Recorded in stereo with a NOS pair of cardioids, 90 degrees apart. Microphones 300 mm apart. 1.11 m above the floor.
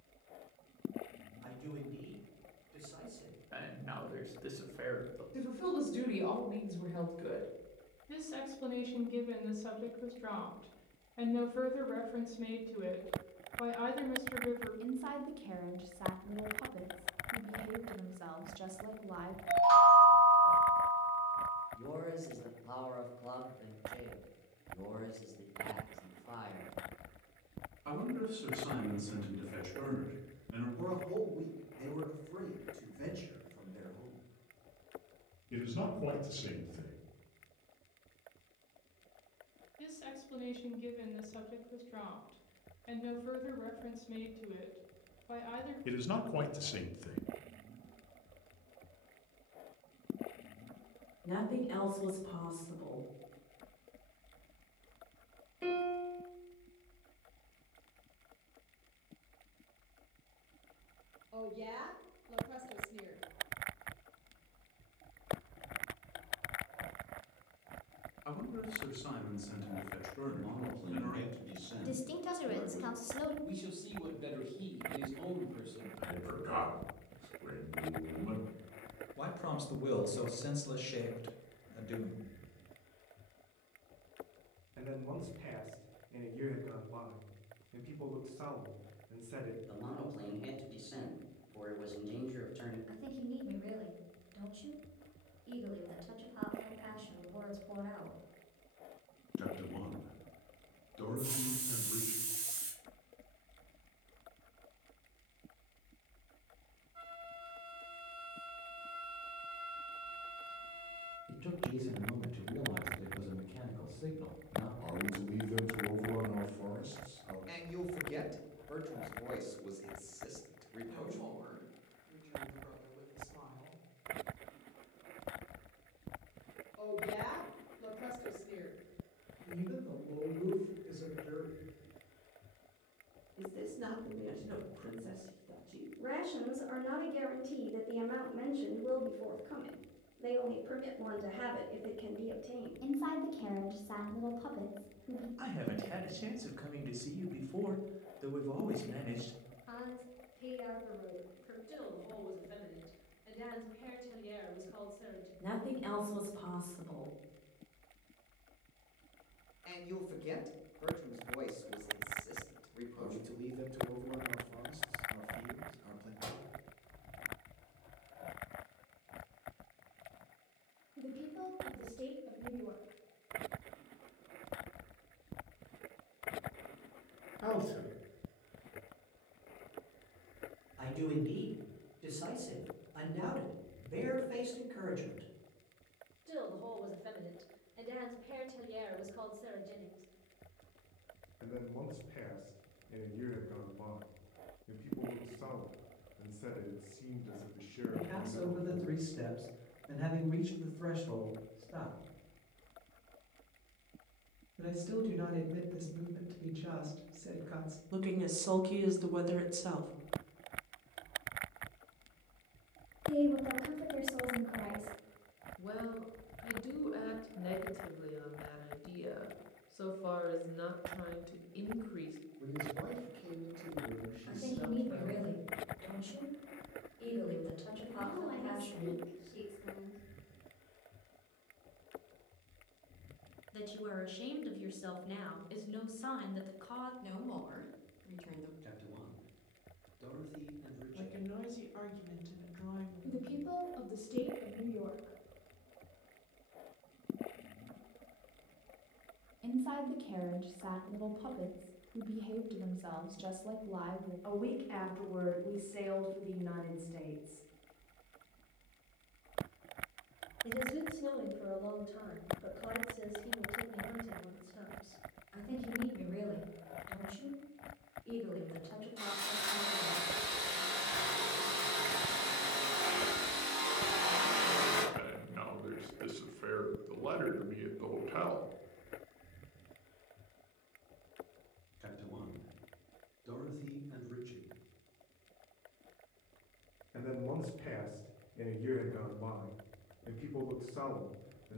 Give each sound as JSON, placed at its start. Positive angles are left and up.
{"t": 1.4, "sound": "a man speaking", "azimuth_deg": -50, "distance_m": 1.6}
{"t": 3.5, "sound": "a man speaking", "azimuth_deg": -10, "distance_m": 0.7}
{"t": 5.3, "sound": "a woman speaking", "azimuth_deg": 30, "distance_m": 1.3}
{"t": 8.1, "sound": "a woman speaking", "azimuth_deg": 10, "distance_m": 1.1}
{"t": 14.8, "sound": "a woman speaking", "azimuth_deg": -65, "distance_m": 0.6}
{"t": 19.5, "sound": "a chime", "azimuth_deg": -55, "distance_m": 1.0}
{"t": 21.8, "sound": "a man speaking", "azimuth_deg": 10, "distance_m": 0.8}
{"t": 27.9, "sound": "a man speaking", "azimuth_deg": -50, "distance_m": 1.3}
{"t": 30.8, "sound": "a man speaking", "azimuth_deg": -30, "distance_m": 1.7}
{"t": 35.5, "sound": "a man speaking", "azimuth_deg": 25, "distance_m": 1.4}
{"t": 39.8, "sound": "a woman speaking", "azimuth_deg": 25, "distance_m": 0.8}
{"t": 45.9, "sound": "a man speaking", "azimuth_deg": 55, "distance_m": 0.5}
{"t": 51.2, "sound": "a woman speaking", "azimuth_deg": 55, "distance_m": 1.6}
{"t": 55.6, "sound": "a piano", "azimuth_deg": -5, "distance_m": 0.8}
{"t": 61.3, "sound": "a woman speaking", "azimuth_deg": -15, "distance_m": 0.8}
{"t": 68.2, "sound": "a man speaking", "azimuth_deg": 30, "distance_m": 1.0}
{"t": 70.2, "sound": "a man speaking", "azimuth_deg": -25, "distance_m": 1.6}
{"t": 71.8, "sound": "a woman speaking", "azimuth_deg": 50, "distance_m": 0.7}
{"t": 73.4, "sound": "a man speaking", "azimuth_deg": -15, "distance_m": 1.0}
{"t": 76.0, "sound": "a man speaking", "azimuth_deg": -55, "distance_m": 1.3}
{"t": 79.2, "sound": "a man speaking", "azimuth_deg": 35, "distance_m": 0.7}
{"t": 84.8, "sound": "a man speaking", "azimuth_deg": -70, "distance_m": 0.7}
{"t": 89.6, "sound": "a man speaking", "azimuth_deg": 5, "distance_m": 1.6}
{"t": 92.9, "sound": "a woman speaking", "azimuth_deg": -45, "distance_m": 1.2}
{"t": 99.4, "sound": "a man speaking", "azimuth_deg": 60, "distance_m": 1.0}
{"t": 101.2, "sound": "a hiss", "azimuth_deg": -65, "distance_m": 1.0}
{"t": 107.0, "sound": "a flute", "azimuth_deg": -15, "distance_m": 0.6}
{"t": 111.3, "sound": "a man speaking", "azimuth_deg": 20, "distance_m": 1.0}
{"t": 114.8, "sound": "a man speaking", "azimuth_deg": -5, "distance_m": 1.3}
{"t": 117.5, "sound": "a man speaking", "azimuth_deg": 0, "distance_m": 1.0}
{"t": 120.9, "sound": "a woman speaking", "azimuth_deg": -50, "distance_m": 1.4}
{"t": 126.8, "sound": "a woman speaking", "azimuth_deg": 50, "distance_m": 1.5}
{"t": 129.4, "sound": "a woman speaking", "azimuth_deg": -45, "distance_m": 1.8}
{"t": 133.4, "sound": "a man speaking", "azimuth_deg": -45, "distance_m": 1.0}
{"t": 136.0, "sound": "a woman speaking", "azimuth_deg": -20, "distance_m": 0.8}
{"t": 142.8, "sound": "a woman speaking", "azimuth_deg": 10, "distance_m": 1.0}
{"t": 145.4, "sound": "a man speaking", "azimuth_deg": -10, "distance_m": 0.8}
{"t": 149.7, "sound": "a woman speaking", "azimuth_deg": 55, "distance_m": 1.0}
{"t": 151.7, "sound": "a woman speaking", "azimuth_deg": 5, "distance_m": 1.6}
{"t": 155.4, "sound": "a woman speaking", "azimuth_deg": 5, "distance_m": 1.3}
{"t": 159.7, "sound": "a man speaking", "azimuth_deg": 65, "distance_m": 0.9}
{"t": 163.0, "sound": "a man speaking", "azimuth_deg": -45, "distance_m": 0.7}
{"t": 166.2, "sound": "a microwave", "azimuth_deg": 15, "distance_m": 1.0}
{"t": 171.0, "sound": "a woman speaking", "azimuth_deg": -20, "distance_m": 1.3}
{"t": 177.4, "sound": "a man speaking", "azimuth_deg": 45, "distance_m": 1.1}
{"t": 180.8, "sound": "a man speaking", "azimuth_deg": -35, "distance_m": 1.4}
{"t": 186.3, "sound": "a woman speaking", "azimuth_deg": -40, "distance_m": 1.5}
{"t": 191.4, "sound": "a man speaking", "azimuth_deg": 65, "distance_m": 0.6}
{"t": 197.9, "sound": "a man speaking", "azimuth_deg": 0, "distance_m": 1.3}
{"t": 204.6, "sound": "a woman speaking", "azimuth_deg": -45, "distance_m": 1.0}
{"t": 207.9, "sound": "a woman speaking", "azimuth_deg": -65, "distance_m": 0.7}
{"t": 213.1, "sound": "a woman speaking", "azimuth_deg": -15, "distance_m": 0.7}
{"t": 215.6, "sound": "a woman speaking", "azimuth_deg": 55, "distance_m": 0.7}
{"t": 222.4, "sound": "a man speaking", "azimuth_deg": -45, "distance_m": 1.0}
{"t": 224.3, "sound": "a woman speaking", "azimuth_deg": 20, "distance_m": 1.9}
{"t": 227.9, "sound": "a woman speaking", "azimuth_deg": 50, "distance_m": 1.9}
{"t": 233.5, "sound": "a woman speaking", "azimuth_deg": 45, "distance_m": 0.8}
{"t": 237.0, "sound": "a woman speaking", "azimuth_deg": 25, "distance_m": 0.9}
{"t": 238.6, "sound": "a man speaking", "azimuth_deg": -25, "distance_m": 1.0}
{"t": 240.9, "sound": "a woman speaking", "azimuth_deg": 35, "distance_m": 1.0}
{"t": 243.0, "sound": "a woman speaking", "azimuth_deg": 70, "distance_m": 0.8}
{"t": 249.4, "sound": "a woman speaking", "azimuth_deg": -15, "distance_m": 0.7}
{"t": 254.2, "sound": "a woman speaking", "azimuth_deg": 5, "distance_m": 1.6}
{"t": 260.4, "sound": "a woman speaking", "azimuth_deg": 5, "distance_m": 1.5}
{"t": 265.3, "sound": "a woman speaking", "azimuth_deg": 5, "distance_m": 1.8}
{"t": 269.0, "sound": "sawing", "azimuth_deg": -20, "distance_m": 1.7}
{"t": 274.9, "sound": "a man speaking", "azimuth_deg": -65, "distance_m": 0.6}
{"t": 281.8, "sound": "a man speaking", "azimuth_deg": -10, "distance_m": 1.2}
{"t": 286.9, "sound": "a man speaking", "azimuth_deg": 40, "distance_m": 1.1}